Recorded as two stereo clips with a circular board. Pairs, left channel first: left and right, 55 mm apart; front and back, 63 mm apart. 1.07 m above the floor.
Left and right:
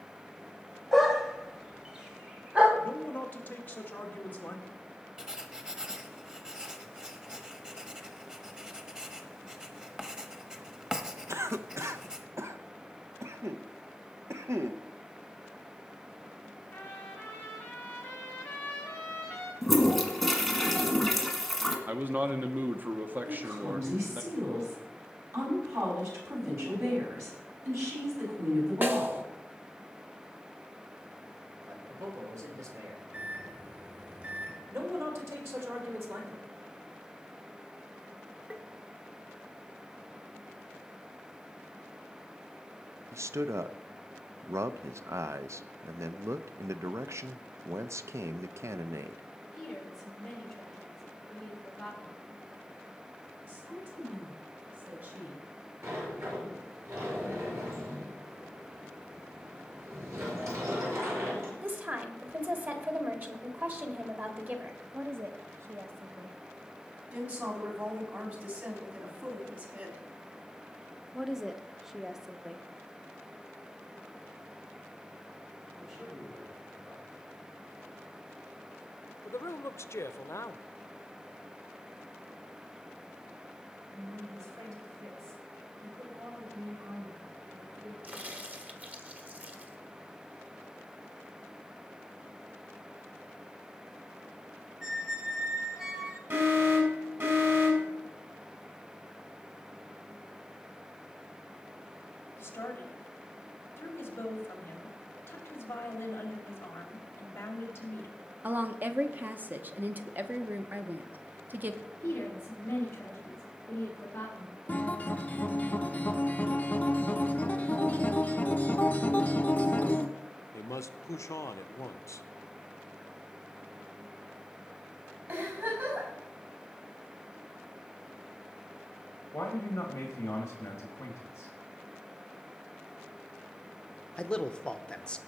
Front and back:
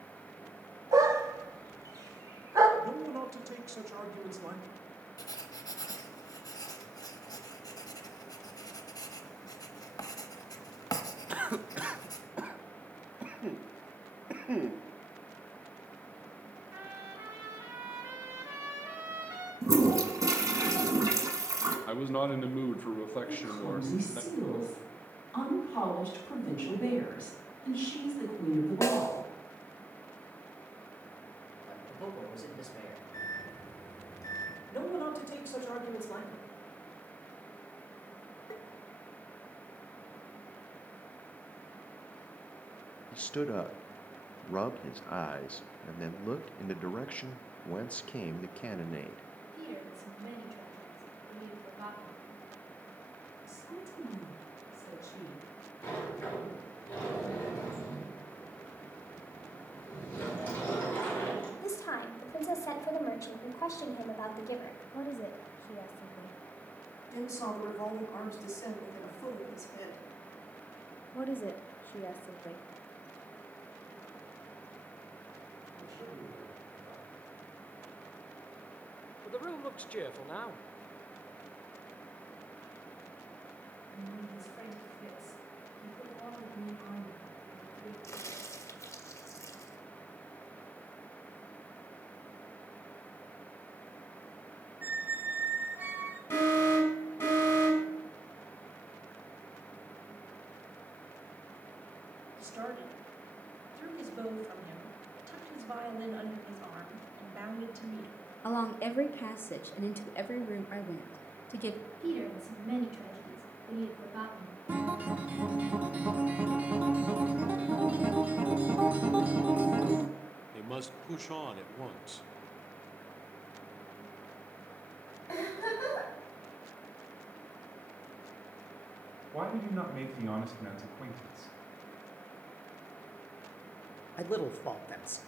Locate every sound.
0.9 s a dog barking: straight behind, 1.6 m; by 2.7 s 155° right, 2.5 m
2.8 s a man speaking: 145° left, 1.9 m
5.2 s writing: 15° right, 1.2 m
11.3 s a cough: 115° right, 0.7 m
16.7 s a trumpet: 150° left, 5.5 m
19.6 s a toilet flushing: 175° left, 1.9 m
21.9 s a man speaking: 55° right, 0.9 m
23.2 s a woman speaking: 65° right, 6.5 m
28.8 s a snare drum: 40° right, 1.1 m
31.7 s a man speaking: 80° right, 3.5 m
33.1 s a microwave: 30° right, 3 m
34.7 s a man speaking: 55° right, 3.5 m
38.5 s tapping: 20° right, 0.9 m
43.1 s a man speaking: 70° right, 0.5 m
49.5 s a woman speaking: 170° left, 4 m
53.5 s a woman speaking: 40° right, 3.5 m
55.8 s a sliding door: 60° right, 5.5 m
61.6 s a woman speaking: 35° right, 1.8 m
64.9 s a woman speaking: 55° right, 1.0 m
67.1 s a woman speaking: 40° right, 3.5 m
71.1 s a woman speaking: 15° right, 0.8 m
75.8 s a man speaking: straight behind, 6 m
79.2 s a man speaking: 65° left, 0.6 m
83.9 s a woman speaking: 90° right, 4.5 m
88.0 s a crack: 35° right, 1.2 m
94.8 s a squeak: 160° right, 1.2 m
96.3 s an alarm: 50° right, 5.5 m
102.4 s a woman speaking: 135° left, 2.5 m
108.4 s a woman speaking: 45° right, 0.9 m
112.0 s a woman speaking: 140° left, 1.7 m
114.7 s a guitar: 130° left, 0.7 m
120.5 s a man speaking: 90° left, 0.6 m
125.3 s a giggle: 50° right, 7 m
129.3 s a man speaking: 125° left, 1.8 m
134.2 s a man speaking: 30° left, 0.7 m